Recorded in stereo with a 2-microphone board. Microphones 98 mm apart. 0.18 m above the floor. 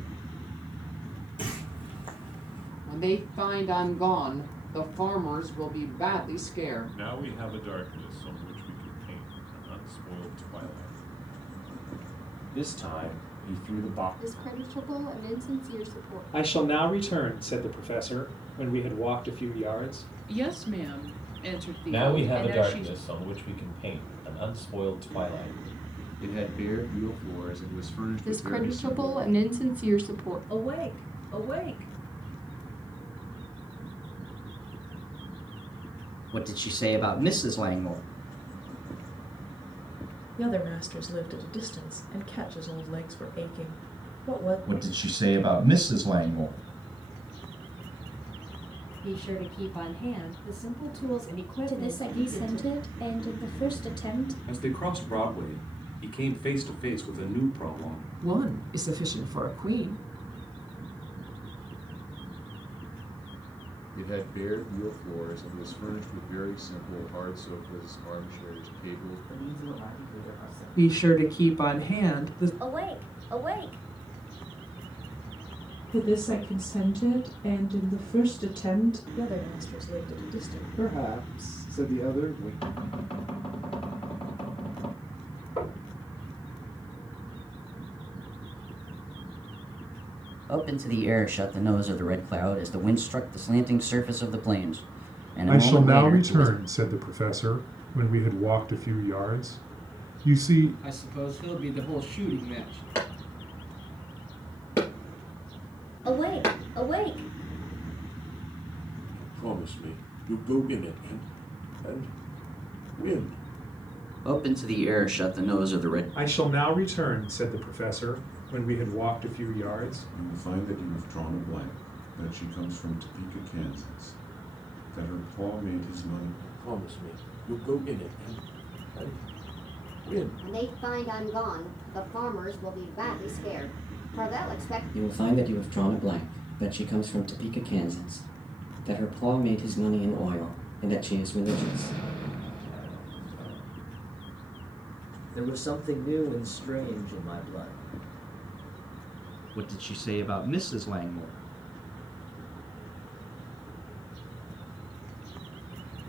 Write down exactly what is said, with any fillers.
When they find I'm gone, the farmers will be badly scared. Now we have a darkness on which we can paint an unspoiled twilight. This time, he threw the box. Discreditable and insincere support. I shall now return, said the professor, when we had walked a few yards. Yes, ma'am, answered Theo. Now we have and a darkness she... on which we can paint an unspoiled twilight. It had bare, real floors and was furnished with discreditable and insincere support. Awake! Awake! What did she say about Missus Langmore? The other masters lived at a distance, and Ketch's old legs were aching. What what? What did she say about Missus Langmore? Be sure to keep on hand the simple tools and equipment. To this I consented, and in the first attempt... As they crossed Broadway, he came face to face with a new problem. One is sufficient for a queen. It had bare, real floors and was furnished with very simple, hard sofas, armchairs, tables. Be sure to keep on hand the... Awake! Awake! To this I consented, and in the first attempt... The other masters lived at a distance. Perhaps, said the other. Up into the air shot the nose of the red cloud as the wind struck the slanting surface of the plains. And I shall now return, said the professor, when we had walked a few yards. You see... I suppose he'll be the whole shooting match. Awake! Awake! Promise me you'll go in it and, and win. Up into the air shot the nose of the red... I shall now return, said the professor, when we had walked a few yards. You will find that you have drawn a blank, that she comes from Topeka, Kansas, that her paw made his money. Promise me you'll go in it and, and win. When they find I'm gone, the farmers will be badly scared, for they'll expect... You will find that you have drawn a blank, that she comes from Topeka, Kansas, that her paw made his money in oil, and that she is religious. There was something new and strange in my blood. What did she say about Missus Langmore?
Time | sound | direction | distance
1.4 | a whoosh | 55° left (ahead or behind) | 3 m
2.9 | a woman speaking | 35° left (ahead or behind) | 4 m
6.9 | a man speaking | centre (ahead or behind) | 2.5 m
12.5 | a man speaking | 20° left (ahead or behind) | 6 m
14.2 | a woman speaking | 35° right (ahead or behind) | 1.6 m
16.3 | a man speaking | 65° left (ahead or behind) | 3 m
20.3 | a woman speaking | 5° right (ahead or behind) | 2.5 m
21.9 | a man speaking | 70° left (ahead or behind) | 3.5 m
26.2 | a man speaking | centre (ahead or behind) | 1.4 m
28.2 | a woman speaking | 15° right (ahead or behind) | 1.2 m
30.5 | a woman speaking | 20° left (ahead or behind) | 3 m
36.3 | a man speaking | 45° left (ahead or behind) | 1.7 m
40.4 | a woman speaking | 10° left (ahead or behind) | 2.5 m
44.7 | a man speaking | 45° right (ahead or behind) | 2.5 m
49.0 | a woman speaking | 20° left (ahead or behind) | 1.8 m
51.7 | a woman speaking | 50° left (ahead or behind) | 3 m
54.5 | a man speaking | 50° left (ahead or behind) | 2.5 m
58.2 | a woman speaking | 40° right (ahead or behind) | 1.3 m
64.0 | a man speaking | 40° left (ahead or behind) | 2.0 m
69.3 | a man speaking | 45° left (ahead or behind) | 3.5 m
70.8 | a woman speaking | 40° left (ahead or behind) | 1.4 m
72.6 | a woman speaking | 20° right (ahead or behind) | 1.0 m
75.9 | a woman speaking | 50° left (ahead or behind) | 3 m
79.2 | a woman speaking | 45° left (ahead or behind) | 5.5 m
80.8 | a man speaking | 55° left (ahead or behind) | 4.5 m
82.6 | knocking | 70° left (ahead or behind) | 2.5 m
85.6 | knocking | 70° left (ahead or behind) | 4 m
90.5 | a man speaking | 15° right (ahead or behind) | 1.1 m
95.5 | a man speaking | 35° right (ahead or behind) | 1.6 m
100.8 | a man speaking | centre (ahead or behind) | 3.5 m
103.0 | a clap | 25° left (ahead or behind) | 4 m
106.0 | a woman speaking | 55° left (ahead or behind) | 2.5 m
109.1 | a man speaking | 60° left (ahead or behind) | 4 m
114.2 | a man speaking | 5° right (ahead or behind) | 1.9 m
116.2 | a man speaking | 30° left (ahead or behind) | 3 m
120.2 | a man speaking | 25° left (ahead or behind) | 2 m
126.4 | a man speaking | 15° left (ahead or behind) | 5 m
130.4 | a woman speaking | 50° left (ahead or behind) | 5.5 m
134.9 | a man speaking | 60° left (ahead or behind) | 3.5 m
141.4 | an explosion | 50° left (ahead or behind) | 3 m
145.3 | a man speaking | 25° left (ahead or behind) | 2.5 m
149.6 | a man speaking | 20° left (ahead or behind) | 1.5 m